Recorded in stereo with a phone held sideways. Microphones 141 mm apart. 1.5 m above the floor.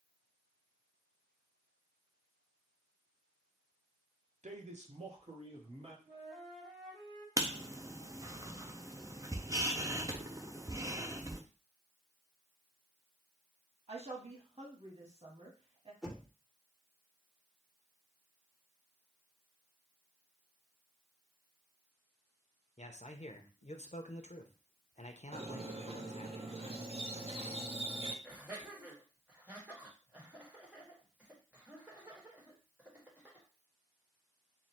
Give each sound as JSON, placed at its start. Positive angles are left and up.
{"t": 4.4, "sound": "a man speaking", "side_deg": -60, "distance_m": 0.6}
{"t": 6.0, "sound": "a flute", "side_deg": -50, "distance_m": 2.0}
{"t": 7.4, "sound": "writing", "side_deg": -20, "distance_m": 0.6}
{"t": 13.9, "sound": "a woman speaking", "side_deg": -50, "distance_m": 1.2}
{"t": 16.0, "sound": "knocking", "side_deg": 0, "distance_m": 1.3}
{"t": 22.8, "sound": "a man speaking", "side_deg": 55, "distance_m": 0.6}
{"t": 25.3, "sound": "a squeak", "side_deg": -45, "distance_m": 0.7}
{"t": 28.2, "sound": "laughter", "side_deg": -10, "distance_m": 1.4}